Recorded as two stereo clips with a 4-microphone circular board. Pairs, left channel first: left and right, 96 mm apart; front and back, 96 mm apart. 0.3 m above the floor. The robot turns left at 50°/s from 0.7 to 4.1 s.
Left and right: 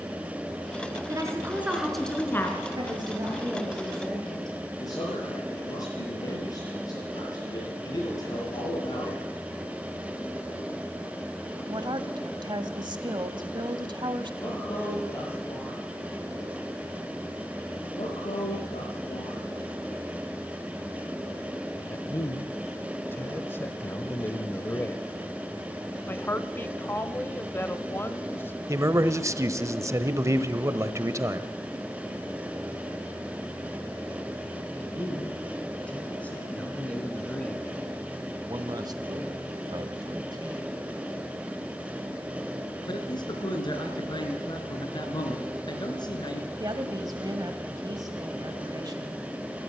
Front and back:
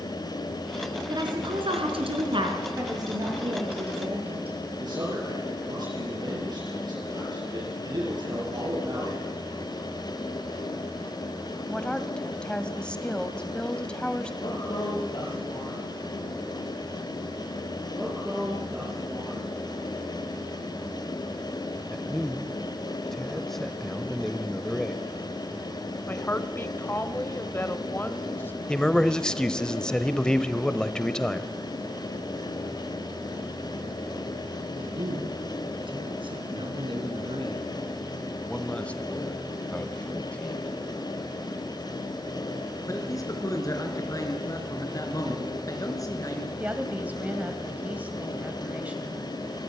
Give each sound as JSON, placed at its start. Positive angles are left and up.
{"t": 1.1, "sound": "a woman speaking", "azimuth_deg": -140, "distance_m": 4.0}
{"t": 2.8, "sound": "a woman speaking", "azimuth_deg": -120, "distance_m": 7.0}
{"t": 4.8, "sound": "a man speaking", "azimuth_deg": 140, "distance_m": 6.5}
{"t": 11.7, "sound": "a woman speaking", "azimuth_deg": -75, "distance_m": 1.4}
{"t": 14.4, "sound": "a woman speaking", "azimuth_deg": 25, "distance_m": 7.0}
{"t": 18.0, "sound": "a woman speaking", "azimuth_deg": 95, "distance_m": 5.0}
{"t": 21.9, "sound": "a man speaking", "azimuth_deg": 85, "distance_m": 0.9}
{"t": 26.1, "sound": "a woman speaking", "azimuth_deg": 45, "distance_m": 1.0}
{"t": 28.7, "sound": "a man speaking", "azimuth_deg": -75, "distance_m": 1.0}
{"t": 34.8, "sound": "a man speaking", "azimuth_deg": 165, "distance_m": 3.5}
{"t": 38.5, "sound": "a man speaking", "azimuth_deg": -70, "distance_m": 1.5}
{"t": 42.9, "sound": "a man speaking", "azimuth_deg": 50, "distance_m": 3.5}
{"t": 46.6, "sound": "a woman speaking", "azimuth_deg": -115, "distance_m": 1.4}